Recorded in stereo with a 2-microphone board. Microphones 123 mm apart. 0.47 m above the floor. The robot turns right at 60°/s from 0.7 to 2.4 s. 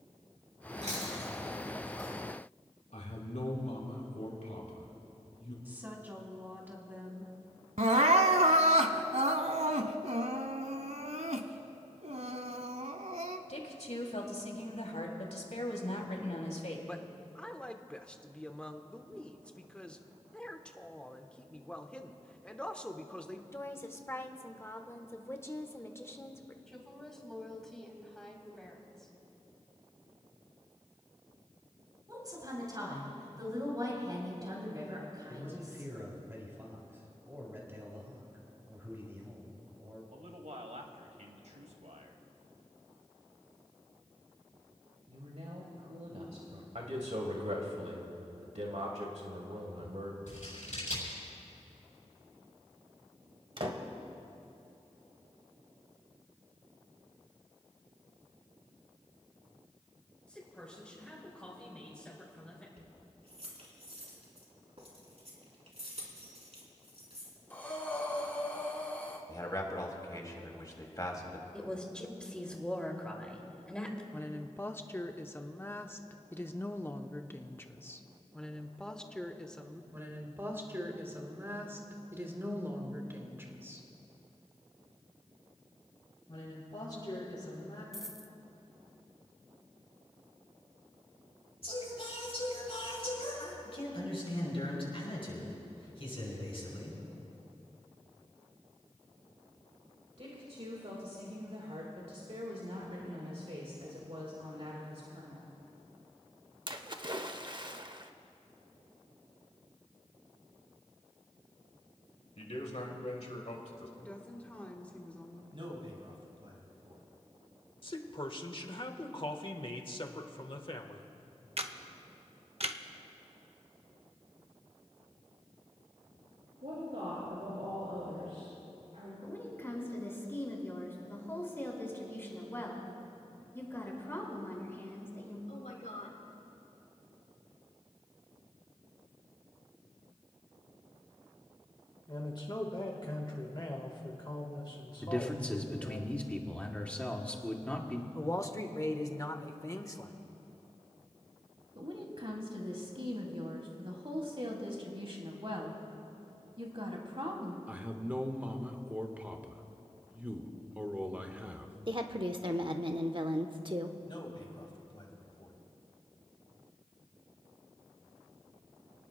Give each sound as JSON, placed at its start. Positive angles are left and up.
{"t": 0.8, "sound": "chewing", "side_deg": -70, "distance_m": 7.0}
{"t": 2.9, "sound": "a man speaking", "side_deg": 80, "distance_m": 4.0}
{"t": 5.7, "sound": "a woman speaking", "side_deg": -15, "distance_m": 3.0}
{"t": 7.8, "sound": "crying", "side_deg": -70, "distance_m": 0.9}
{"t": 13.5, "sound": "a woman speaking", "side_deg": 70, "distance_m": 2.5}
{"t": 16.9, "sound": "a man speaking", "side_deg": 10, "distance_m": 0.9}
{"t": 23.5, "sound": "a woman speaking", "side_deg": 20, "distance_m": 1.0}
{"t": 26.7, "sound": "a woman speaking", "side_deg": 5, "distance_m": 3.0}
{"t": 32.1, "sound": "a woman speaking", "side_deg": -30, "distance_m": 6.0}
{"t": 35.3, "sound": "a man speaking", "side_deg": -20, "distance_m": 4.5}
{"t": 40.1, "sound": "a man speaking", "side_deg": -70, "distance_m": 2.0}
{"t": 45.1, "sound": "a man speaking", "side_deg": -65, "distance_m": 2.5}
{"t": 46.8, "sound": "a man speaking", "side_deg": -65, "distance_m": 2.0}
{"t": 50.3, "sound": "scissors", "side_deg": 80, "distance_m": 6.0}
{"t": 53.6, "sound": "a door slam", "side_deg": -50, "distance_m": 1.4}
{"t": 60.3, "sound": "a man speaking", "side_deg": 10, "distance_m": 6.0}
{"t": 62.8, "sound": "keys jangling", "side_deg": -55, "distance_m": 3.5}
{"t": 67.5, "sound": "breathing", "side_deg": 15, "distance_m": 1.9}
{"t": 69.3, "sound": "a man speaking", "side_deg": 30, "distance_m": 2.5}
{"t": 71.5, "sound": "a woman speaking", "side_deg": 10, "distance_m": 2.0}
{"t": 74.1, "sound": "a woman speaking", "side_deg": 20, "distance_m": 0.7}
{"t": 78.3, "sound": "a woman speaking", "side_deg": 5, "distance_m": 1.0}
{"t": 79.9, "sound": "a woman speaking", "side_deg": -20, "distance_m": 2.5}
{"t": 86.3, "sound": "a woman speaking", "side_deg": 35, "distance_m": 6.5}
{"t": 87.9, "sound": "a dropped coin", "side_deg": -5, "distance_m": 1.0}
{"t": 91.6, "sound": "singing", "side_deg": 55, "distance_m": 6.0}
{"t": 93.7, "sound": "a man speaking", "side_deg": 50, "distance_m": 6.0}
{"t": 100.2, "sound": "a woman speaking", "side_deg": -60, "distance_m": 2.5}
{"t": 106.7, "sound": "a splash", "side_deg": -40, "distance_m": 0.7}
{"t": 112.4, "sound": "a man speaking", "side_deg": 65, "distance_m": 2.0}
{"t": 114.0, "sound": "a woman speaking", "side_deg": 10, "distance_m": 1.9}
{"t": 115.5, "sound": "a man speaking", "side_deg": -45, "distance_m": 5.5}
{"t": 117.8, "sound": "a man speaking", "side_deg": 45, "distance_m": 1.2}
{"t": 121.6, "sound": "a camera shutter", "side_deg": -55, "distance_m": 0.8}
{"t": 126.6, "sound": "a woman speaking", "side_deg": -70, "distance_m": 5.5}
{"t": 129.2, "sound": "a woman speaking", "side_deg": 20, "distance_m": 3.5}
{"t": 135.5, "sound": "a woman speaking", "side_deg": 75, "distance_m": 4.0}
{"t": 142.1, "sound": "a man speaking", "side_deg": 40, "distance_m": 1.4}
{"t": 145.0, "sound": "a man speaking", "side_deg": 10, "distance_m": 1.4}
{"t": 148.1, "sound": "a man speaking", "side_deg": 30, "distance_m": 1.1}
{"t": 151.8, "sound": "a woman speaking", "side_deg": -45, "distance_m": 2.5}
{"t": 157.7, "sound": "a man speaking", "side_deg": -15, "distance_m": 1.2}
{"t": 161.9, "sound": "a woman speaking", "side_deg": -45, "distance_m": 1.0}
{"t": 164.1, "sound": "a man speaking", "side_deg": 45, "distance_m": 3.0}